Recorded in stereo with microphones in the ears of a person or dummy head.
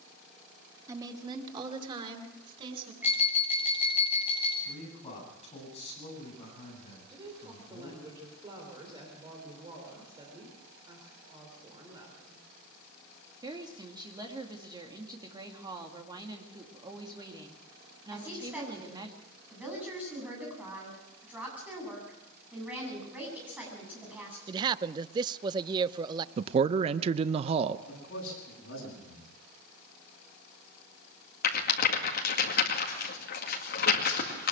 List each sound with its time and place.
0.9 s a woman speaking: 25° right (ahead or behind), 2.5 m; by 2.9 s 35° right (ahead or behind), 4.5 m
3.0 s tapping: 10° right (ahead or behind), 7.5 m
4.7 s a man speaking: 35° left (ahead or behind), 9 m
7.1 s a woman speaking: 25° right (ahead or behind), 4 m
13.4 s a woman speaking: 20° right (ahead or behind), 2.5 m
18.1 s a woman speaking: 5° right (ahead or behind), 8 m
24.5 s a man speaking: 30° right (ahead or behind), 0.6 m
26.4 s a man speaking: 40° right (ahead or behind), 0.5 m
27.9 s a man speaking: 65° left (ahead or behind), 8.5 m
31.4 s a rattle: 55° left (ahead or behind), 2.0 m